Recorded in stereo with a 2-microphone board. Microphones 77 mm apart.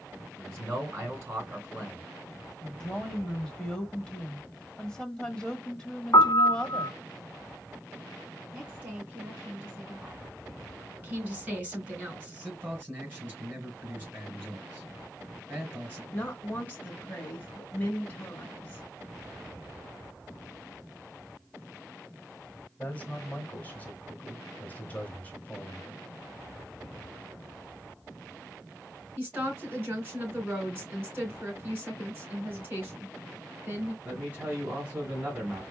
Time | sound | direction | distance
0.4 | a man speaking | 25° right (ahead or behind) | 3.5 m
2.6 | a woman speaking | 10° left (ahead or behind) | 1.0 m
6.1 | a piano | 60° left (ahead or behind) | 1.0 m
8.5 | a woman speaking | 20° right (ahead or behind) | 2.5 m
11.0 | a woman speaking | 20° right (ahead or behind) | 3 m
12.4 | a man speaking | 25° right (ahead or behind) | 3.5 m
16.1 | a woman speaking | 20° left (ahead or behind) | 1.5 m
22.8 | a man speaking | 20° left (ahead or behind) | 1.3 m
29.2 | a woman speaking | 25° right (ahead or behind) | 2.5 m
34.0 | a man speaking | 20° right (ahead or behind) | 1.9 m